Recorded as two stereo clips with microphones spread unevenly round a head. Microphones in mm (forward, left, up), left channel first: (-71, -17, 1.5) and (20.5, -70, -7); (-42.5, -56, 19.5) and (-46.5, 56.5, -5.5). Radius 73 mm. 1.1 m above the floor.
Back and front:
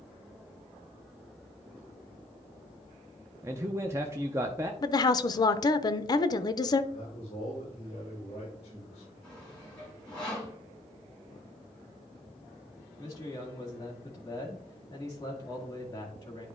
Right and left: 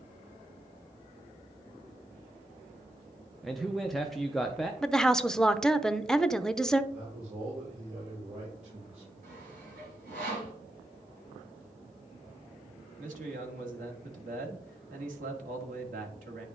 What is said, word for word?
And who went after you got back? But the house was locked up and evidently deserted. That was all that he had a right to. Mister Young was then put to bed, and he slept all the way back to Rangoon.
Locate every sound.
3.4 s a man speaking: 15° left, 0.5 m
4.8 s a woman speaking: 170° left, 0.6 m
6.9 s a man speaking: 100° left, 4.5 m
9.2 s sawing: 65° left, 3 m
13.0 s a man speaking: 80° left, 1.9 m